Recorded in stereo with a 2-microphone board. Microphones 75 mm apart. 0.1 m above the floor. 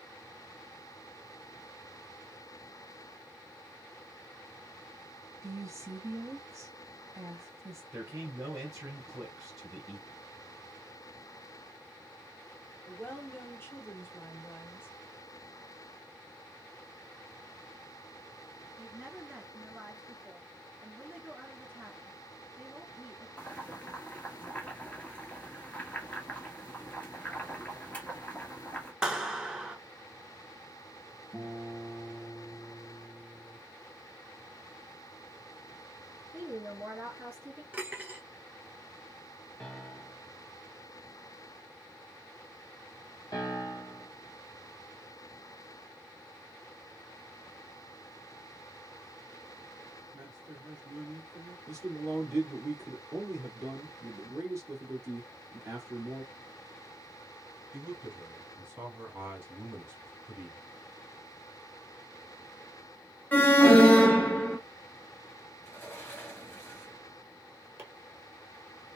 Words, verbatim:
Do you see the oaks? Asked his... There came no answering clicks to the ether. A well-known children's rhyme runs. They've never met in their lives before, and when they go out of the tavern, they won't meet with... Hey, do you know more about housekeeping? Mister Malone did what we could only have done with the greatest difficulty, and after more... He looked at her and saw her eyes luminous with pity.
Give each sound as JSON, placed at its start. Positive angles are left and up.
{"t": 5.4, "sound": "a woman speaking", "side_deg": -45, "distance_m": 1.5}
{"t": 7.9, "sound": "a man speaking", "side_deg": -45, "distance_m": 2.5}
{"t": 12.9, "sound": "a woman speaking", "side_deg": 30, "distance_m": 1.6}
{"t": 18.8, "sound": "a woman speaking", "side_deg": -25, "distance_m": 1.3}
{"t": 23.4, "sound": "boiling", "side_deg": 20, "distance_m": 1.2}
{"t": 29.0, "sound": "a clap", "side_deg": -10, "distance_m": 0.9}
{"t": 31.3, "sound": "a guitar", "side_deg": -5, "distance_m": 1.3}
{"t": 36.3, "sound": "a woman speaking", "side_deg": -20, "distance_m": 1.9}
{"t": 37.7, "sound": "cutlery clinking", "side_deg": -20, "distance_m": 0.9}
{"t": 39.6, "sound": "a piano", "side_deg": 15, "distance_m": 0.5}
{"t": 43.3, "sound": "a piano", "side_deg": 60, "distance_m": 1.1}
{"t": 50.1, "sound": "a man speaking", "side_deg": -45, "distance_m": 1.5}
{"t": 51.7, "sound": "a man speaking", "side_deg": -40, "distance_m": 1.9}
{"t": 57.7, "sound": "a man speaking", "side_deg": -35, "distance_m": 2.0}
{"t": 63.3, "sound": "an alarm", "side_deg": 20, "distance_m": 0.9}
{"t": 65.6, "sound": "a sliding door", "side_deg": 30, "distance_m": 1.6}
{"t": 67.8, "sound": "chopping", "side_deg": -35, "distance_m": 1.2}